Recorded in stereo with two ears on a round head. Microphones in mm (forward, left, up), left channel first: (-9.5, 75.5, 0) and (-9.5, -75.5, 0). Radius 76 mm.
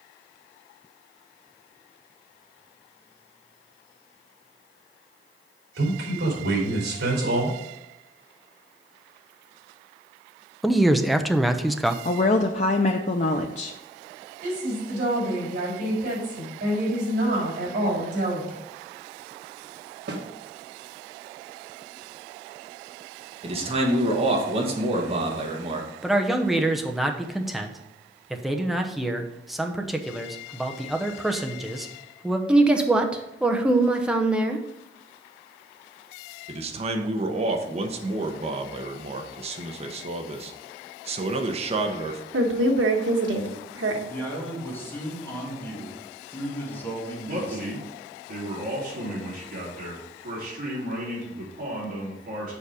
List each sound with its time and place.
5.8 s a man speaking: 70° right (ahead or behind), 3.5 m
10.6 s a man speaking: centre (ahead or behind), 0.6 m
12.1 s a woman speaking: 40° left (ahead or behind), 0.5 m
14.4 s a woman speaking: 55° right (ahead or behind), 5 m
20.1 s a snare drum: 75° right (ahead or behind), 1.5 m
23.4 s a man speaking: 35° right (ahead or behind), 1.8 m
26.0 s a man speaking: centre (ahead or behind), 0.8 m
32.5 s a woman speaking: 5° right (ahead or behind), 0.9 m
36.5 s a man speaking: 40° right (ahead or behind), 1.1 m
42.3 s a woman speaking: 85° right, 1.5 m
44.1 s a man speaking: 15° left (ahead or behind), 2.5 m
47.3 s a man speaking: 55° right (ahead or behind), 4 m